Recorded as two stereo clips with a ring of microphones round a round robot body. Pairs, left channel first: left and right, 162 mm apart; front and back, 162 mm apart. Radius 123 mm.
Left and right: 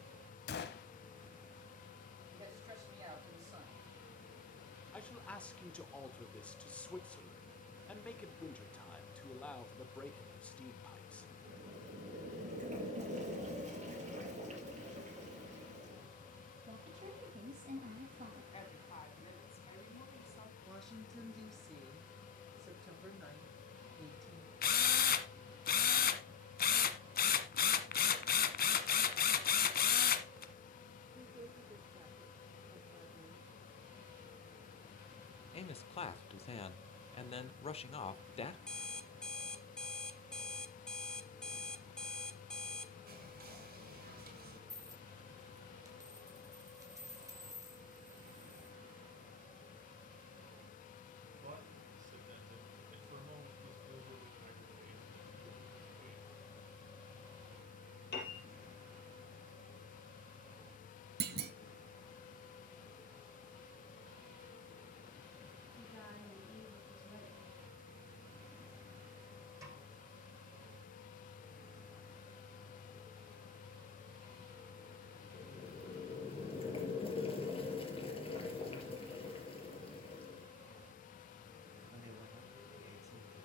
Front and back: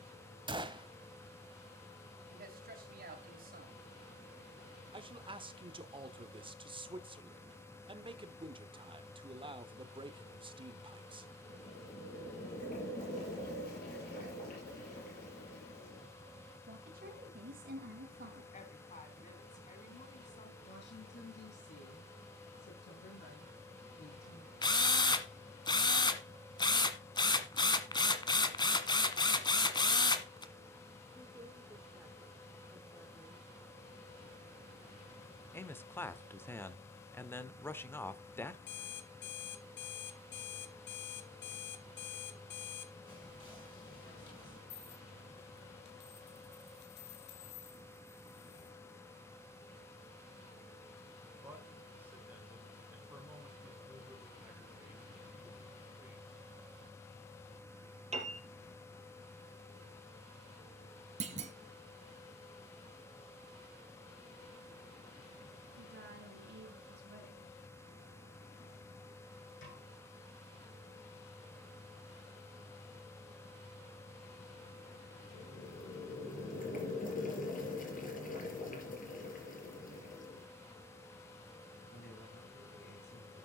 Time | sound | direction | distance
0.5 | a gunshot | 120° left | 1.0 m
2.3 | a man speaking | 160° right | 2.5 m
4.9 | a man speaking | 165° left | 1.1 m
11.4 | boiling | 45° right | 7 m
16.7 | a woman speaking | 145° right | 2.0 m
18.5 | a woman speaking | 40° left | 4 m
20.6 | a woman speaking | 5° left | 6 m
24.6 | a drill | 65° left | 1.6 m
31.1 | a woman speaking | 120° right | 1.0 m
35.5 | a man speaking | 70° left | 1.0 m
38.7 | an alarm clock | 5° left | 1.5 m
43.1 | whispering | 70° right | 5 m
44.7 | a dropped coin | 20° right | 3.5 m
51.4 | a man speaking | 105° right | 2 m
58.1 | a piano | 130° left | 4 m
61.2 | a clunk | 125° right | 0.7 m
65.8 | a woman speaking | 170° left | 4 m
69.6 | a snare drum | 20° right | 7.5 m
75.3 | boiling | 35° left | 4 m
81.9 | a man speaking | 20° right | 8.5 m